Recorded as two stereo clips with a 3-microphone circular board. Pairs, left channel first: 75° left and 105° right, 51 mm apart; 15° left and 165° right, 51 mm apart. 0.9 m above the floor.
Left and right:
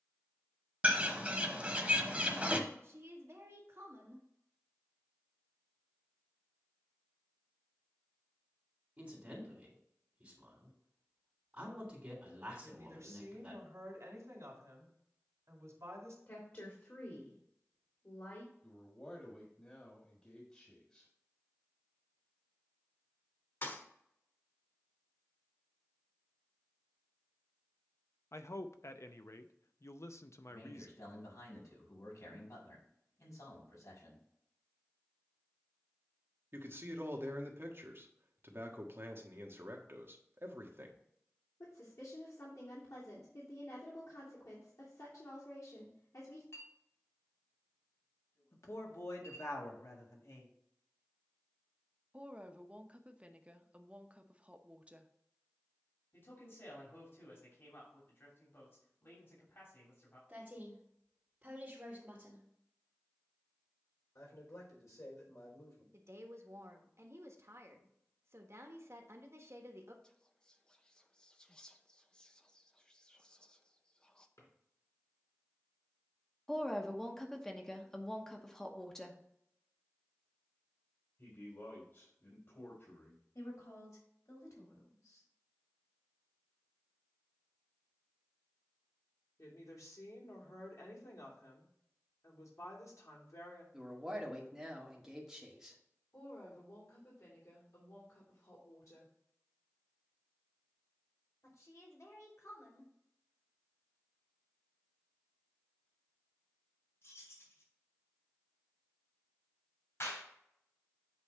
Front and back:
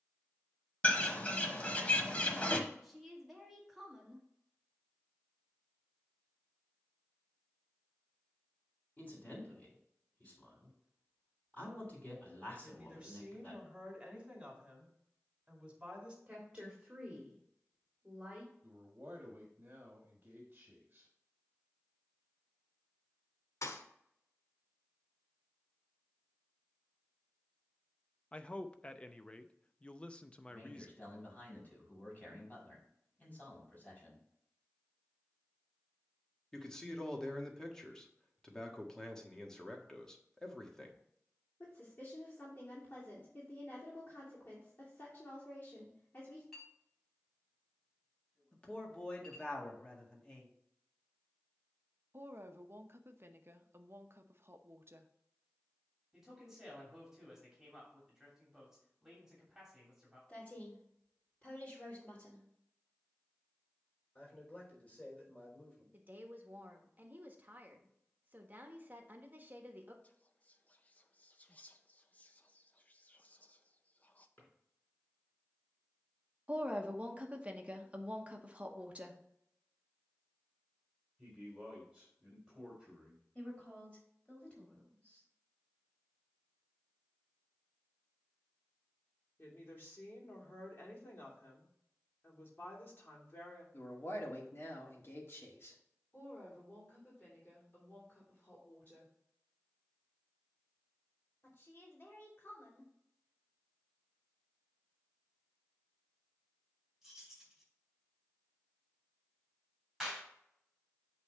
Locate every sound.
0.8 s a bird: 40° right, 1.2 m
2.7 s a woman speaking: 80° right, 2.0 m
9.0 s a man speaking: 50° right, 3 m
12.6 s a woman speaking: 95° right, 2.5 m
16.3 s a woman speaking: 120° left, 1.9 m
18.6 s a man speaking: 140° left, 1.4 m
23.6 s a thud: 30° left, 1.1 m
28.3 s a man speaking: 80° left, 0.6 m
30.5 s a man speaking: 75° left, 4.5 m
36.5 s a man speaking: 65° right, 1.3 m
41.6 s a woman speaking: 65° left, 2.5 m
46.5 s a clink: 100° left, 4 m
48.5 s a man speaking: 85° left, 1.9 m
52.1 s a woman speaking: 165° right, 0.8 m
56.1 s a man speaking: 110° left, 3 m
60.3 s a woman speaking: 40° right, 2.5 m
64.2 s a man speaking: 80° left, 4 m
65.9 s a woman speaking: 120° right, 1.3 m
70.0 s whispering: 15° left, 0.7 m
74.4 s a drawer: 70° left, 3 m
76.5 s a woman speaking: 150° left, 1.0 m
81.2 s a man speaking: 105° left, 3 m
83.3 s a woman speaking: 85° left, 4 m
89.4 s a woman speaking: 60° left, 2.5 m
93.7 s a man speaking: 25° right, 1.7 m
96.1 s a woman speaking: 70° left, 3 m
101.4 s a woman speaking: 55° left, 2.5 m
107.0 s keys jangling: 105° left, 5 m
110.0 s a clap: 105° left, 4.5 m